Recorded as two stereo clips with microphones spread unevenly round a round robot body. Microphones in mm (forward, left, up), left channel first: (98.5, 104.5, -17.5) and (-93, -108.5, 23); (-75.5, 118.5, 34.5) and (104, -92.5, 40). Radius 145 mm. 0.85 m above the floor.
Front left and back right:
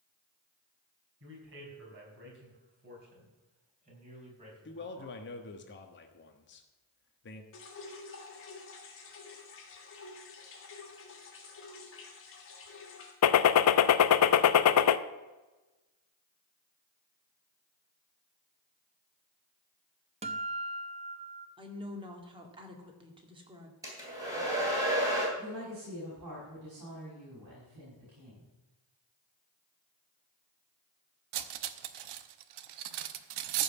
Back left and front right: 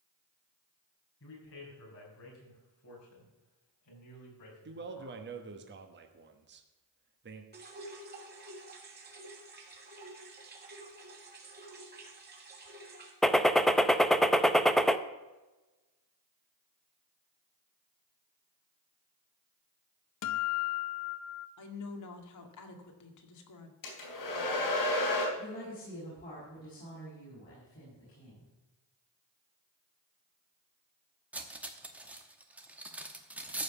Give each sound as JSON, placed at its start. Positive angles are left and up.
{"t": 1.2, "sound": "a man speaking", "azimuth_deg": 180, "distance_m": 5.5}
{"t": 4.7, "sound": "a man speaking", "azimuth_deg": 0, "distance_m": 1.2}
{"t": 7.5, "sound": "dripping", "azimuth_deg": 5, "distance_m": 3.0}
{"t": 13.2, "sound": "a gunshot", "azimuth_deg": 40, "distance_m": 0.6}
{"t": 20.2, "sound": "a guitar", "azimuth_deg": 155, "distance_m": 0.7}
{"t": 21.6, "sound": "a woman speaking", "azimuth_deg": 150, "distance_m": 2.0}
{"t": 23.8, "sound": "a hair dryer", "azimuth_deg": 150, "distance_m": 3.5}
{"t": 25.4, "sound": "a woman speaking", "azimuth_deg": -165, "distance_m": 5.5}
{"t": 31.3, "sound": "cutlery clinking", "azimuth_deg": -135, "distance_m": 0.8}